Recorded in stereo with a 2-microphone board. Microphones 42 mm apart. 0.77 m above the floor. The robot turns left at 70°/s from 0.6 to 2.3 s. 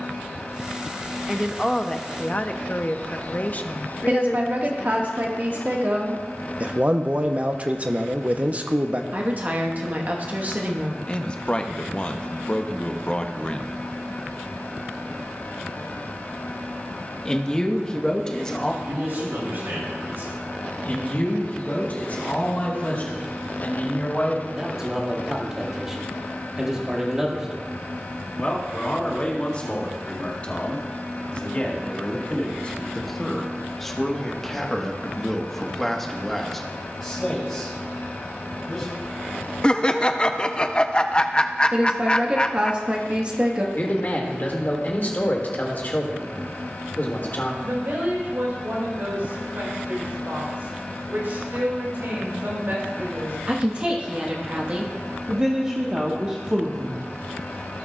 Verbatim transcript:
And in all that chaotic hurry of preparation, it is by rugged paths like these they go. If one boy maltreats another within school back, I retire to my upstairs sitting room. Amos brightened at once and broke into a broad grin. In you, he wrote, is all. You will soon understand this. In you, he wrote, is all my pleasure. And in your wife, that was not like cotton plantation. And is part of another story. Well, we're on our way once more, remarked Tom. Again, they were in the canoes. The third, swirling a cataract of milk from glass to glass. Snakes. It is by rugged paths like these they go. Bearded man who doesn't know any story to tell his children. Was once John. The village was one of those sequestered spots, which still retain some vestiges. I can take, he added proudly. The village without was full of them.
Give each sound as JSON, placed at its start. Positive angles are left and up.
{"t": 1.3, "sound": "a woman speaking", "azimuth_deg": -165, "distance_m": 0.5}
{"t": 4.1, "sound": "a woman speaking", "side_deg": -40, "distance_m": 1.4}
{"t": 6.6, "sound": "a man speaking", "side_deg": -35, "distance_m": 0.6}
{"t": 9.1, "sound": "a woman speaking", "side_deg": -40, "distance_m": 1.0}
{"t": 11.1, "sound": "a man speaking", "side_deg": 25, "distance_m": 0.6}
{"t": 17.2, "sound": "a man speaking", "side_deg": 15, "distance_m": 0.9}
{"t": 18.8, "sound": "a man speaking", "side_deg": -65, "distance_m": 4.0}
{"t": 20.8, "sound": "a man speaking", "side_deg": 35, "distance_m": 4.5}
{"t": 24.5, "sound": "a man speaking", "side_deg": -15, "distance_m": 1.5}
{"t": 28.4, "sound": "a man speaking", "side_deg": 30, "distance_m": 1.8}
{"t": 33.0, "sound": "a man speaking", "side_deg": 5, "distance_m": 1.0}
{"t": 37.0, "sound": "a man speaking", "side_deg": 20, "distance_m": 2.5}
{"t": 39.6, "sound": "laughter", "side_deg": 20, "distance_m": 0.5}
{"t": 41.7, "sound": "a woman speaking", "side_deg": -25, "distance_m": 1.1}
{"t": 43.8, "sound": "a man speaking", "side_deg": 45, "distance_m": 1.4}
{"t": 47.6, "sound": "a woman speaking", "side_deg": -60, "distance_m": 4.5}
{"t": 53.5, "sound": "a woman speaking", "side_deg": -30, "distance_m": 0.9}
{"t": 55.3, "sound": "a woman speaking", "side_deg": -25, "distance_m": 1.1}